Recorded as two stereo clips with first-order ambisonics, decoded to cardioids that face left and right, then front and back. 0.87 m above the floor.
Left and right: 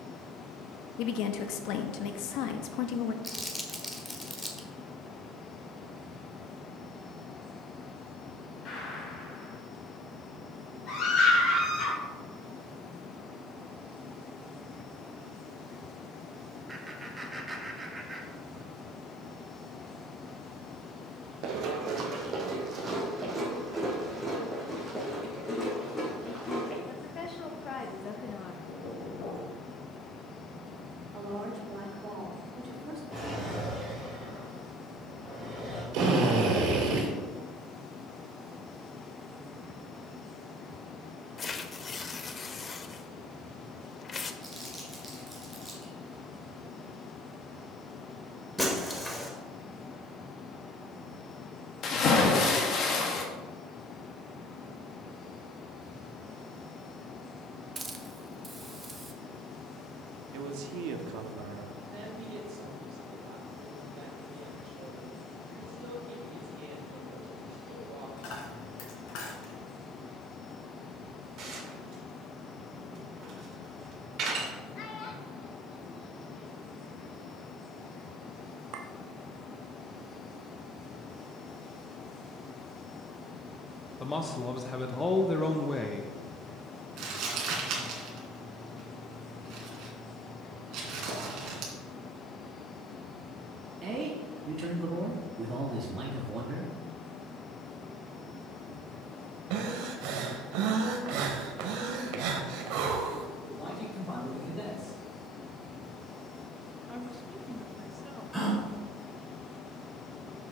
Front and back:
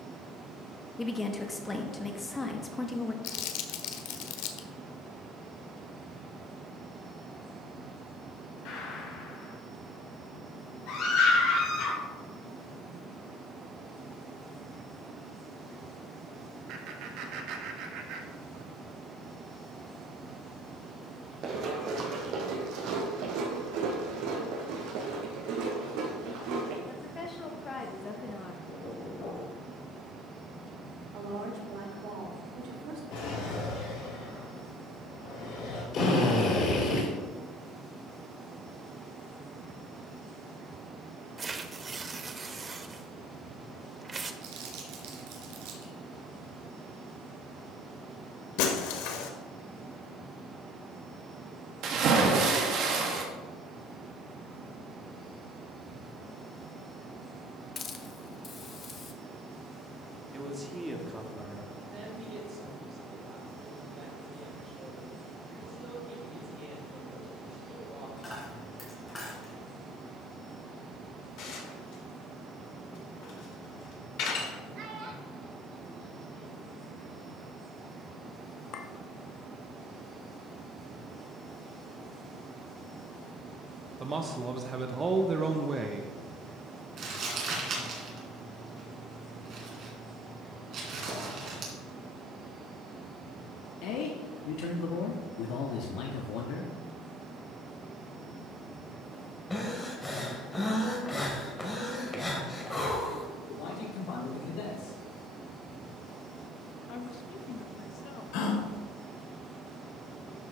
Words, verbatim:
He began to explain, to make signs, pointing away. Was he of Kafar? The Muslims have it all their own way. Returned before, with all this might of wonder? Why do you combine with the cadets? I was speaking of myself.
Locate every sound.
1.0 s a woman speaking: 80° left, 1.0 m
3.2 s crumpling: straight ahead, 1.1 m
8.7 s a gunshot: 35° left, 4.5 m
10.9 s a scream: 30° left, 5 m
16.7 s laughter: 170° right, 1.5 m
21.4 s running footsteps: 130° right, 2 m; by 26.8 s 165° left, 3.5 m
26.9 s a woman speaking: 60° left, 0.8 m
28.6 s knocking: 55° left, 3 m
31.1 s a woman speaking: 155° right, 3 m
33.1 s a drawer: 5° right, 4.5 m
35.9 s a drill: 55° right, 3 m
41.4 s tearing paper: 135° left, 0.6 m
44.4 s crumpling: 175° right, 2.5 m
48.6 s breaking glass: 5° left, 1.3 m
51.8 s a splash: 140° left, 1.5 m
57.8 s a hiss: 25° right, 0.8 m
60.3 s a man speaking: 100° right, 1.3 m
61.9 s a woman speaking: 130° right, 3 m
68.2 s a dropped coin: 75° left, 3 m
71.4 s dishes clattering: 40° right, 2 m
74.8 s a child speaking: 135° left, 1.7 m
78.7 s a clink: 50° right, 0.8 m
84.0 s a man speaking: 150° left, 0.6 m
87.0 s crumpling: 130° right, 2.5 m
93.8 s a man speaking: 25° right, 1.2 m
99.5 s breathing: 85° right, 1.4 m
103.5 s a man speaking: 15° left, 4.5 m
106.9 s a woman speaking: straight ahead, 1.2 m
108.3 s a gasp: straight ahead, 2.5 m